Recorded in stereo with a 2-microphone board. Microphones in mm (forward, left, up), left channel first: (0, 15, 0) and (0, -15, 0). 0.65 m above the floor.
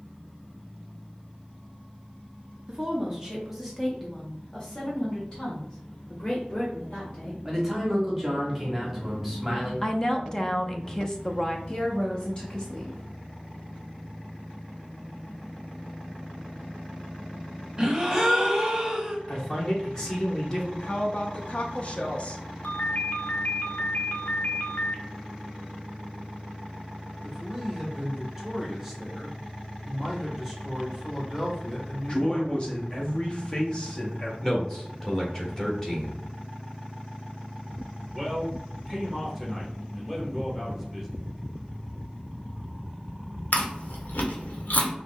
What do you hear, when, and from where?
2.7 s a woman speaking: 25° right (ahead or behind), 1.5 m; by 7.3 s 25° left (ahead or behind), 3 m
7.5 s a man speaking: 10° right (ahead or behind), 1.1 m
9.8 s a woman speaking: 20° left (ahead or behind), 0.5 m
11.7 s a woman speaking: 30° left (ahead or behind), 0.7 m
17.8 s a gasp: 20° right (ahead or behind), 0.8 m
19.3 s a man speaking: 25° left (ahead or behind), 1.2 m
20.7 s a woman speaking: 40° left (ahead or behind), 0.7 m
22.6 s a ringtone: 70° left (ahead or behind), 0.7 m
27.2 s a man speaking: centre (ahead or behind), 2 m
32.1 s a man speaking: 30° left (ahead or behind), 0.8 m
34.4 s a man speaking: 15° left (ahead or behind), 1.4 m
38.1 s a man speaking: 5° right (ahead or behind), 2 m
43.5 s chewing: 70° left (ahead or behind), 1.0 m